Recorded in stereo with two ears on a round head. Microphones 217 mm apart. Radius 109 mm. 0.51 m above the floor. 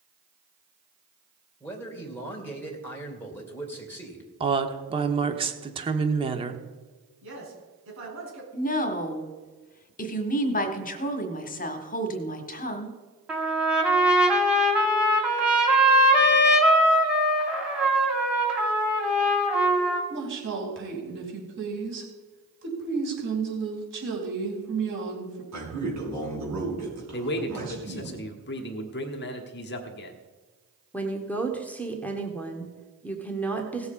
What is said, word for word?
Whether elongated iron bullets would succeed. Awed by Mark's determined manner. Yes, if I once kept. No. If you mean by controlling myself, holding my tongue. Marshal Peyton, if you please. The breeze comes a little chilly from yon. For... I hurried along the road at the top. They waited till the necessity of breathing would bring the manatees up again. When you go to see anyone, you cannot dis-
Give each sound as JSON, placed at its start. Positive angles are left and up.
{"t": 1.6, "sound": "a man speaking", "side_deg": 10, "distance_m": 2.5}
{"t": 4.4, "sound": "a woman speaking", "side_deg": -20, "distance_m": 1.0}
{"t": 7.2, "sound": "a man speaking", "side_deg": -60, "distance_m": 5.5}
{"t": 8.5, "sound": "a woman speaking", "side_deg": 35, "distance_m": 1.3}
{"t": 13.3, "sound": "a trumpet", "side_deg": -5, "distance_m": 2.5}
{"t": 20.1, "sound": "a woman speaking", "side_deg": -50, "distance_m": 3.5}
{"t": 25.5, "sound": "a man speaking", "side_deg": -80, "distance_m": 6.5}
{"t": 27.1, "sound": "a man speaking", "side_deg": 45, "distance_m": 1.2}
{"t": 30.9, "sound": "a woman speaking", "side_deg": 5, "distance_m": 1.3}